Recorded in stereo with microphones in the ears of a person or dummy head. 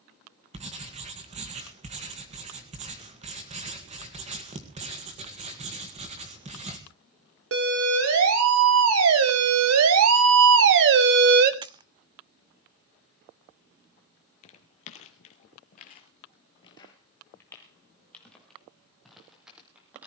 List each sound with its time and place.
0.5 s writing: 30° right (ahead or behind), 1.9 m
7.5 s a siren: 65° right (ahead or behind), 3 m; by 11.5 s 50° right (ahead or behind), 1.4 m
11.6 s a dropped coin: 25° right (ahead or behind), 0.8 m
14.4 s footsteps: 40° left (ahead or behind), 1.8 m; by 20.1 s centre (ahead or behind), 3 m